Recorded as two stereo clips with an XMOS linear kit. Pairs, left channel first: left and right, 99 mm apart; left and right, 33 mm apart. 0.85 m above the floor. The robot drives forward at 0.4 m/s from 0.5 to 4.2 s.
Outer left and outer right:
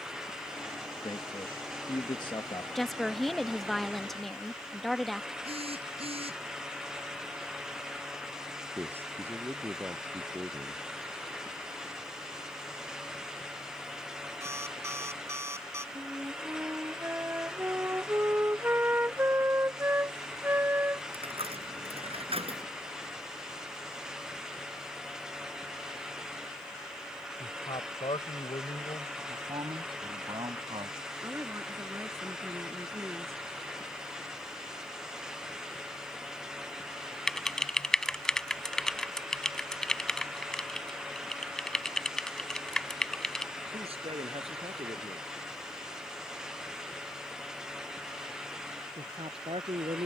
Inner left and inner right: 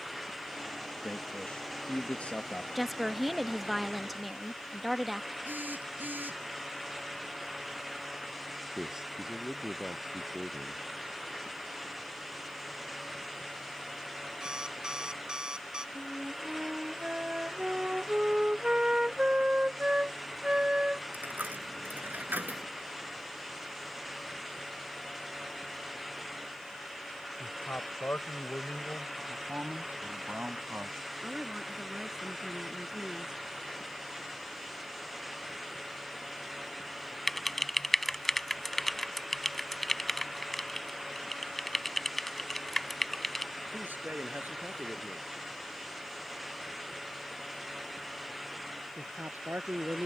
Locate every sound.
1.0 s a man speaking: 45° left (ahead or behind); by 2.6 s 50° left (ahead or behind)
2.8 s a woman speaking: centre (ahead or behind)
5.5 s a phone buzzing: 80° right
8.8 s a man speaking: 20° right (ahead or behind)
14.4 s an alarm clock: 30° right (ahead or behind)
15.9 s a flute: 20° right (ahead or behind)
21.1 s a dropped coin: 85° right
27.4 s a man speaking: 85° left
29.2 s a man speaking: 60° right (ahead or behind)
31.2 s a woman speaking: 25° right (ahead or behind)
37.3 s typing on a keyboard: 5° left (ahead or behind)
43.7 s a man speaking: 80° right
49.0 s a man speaking: 75° right (ahead or behind)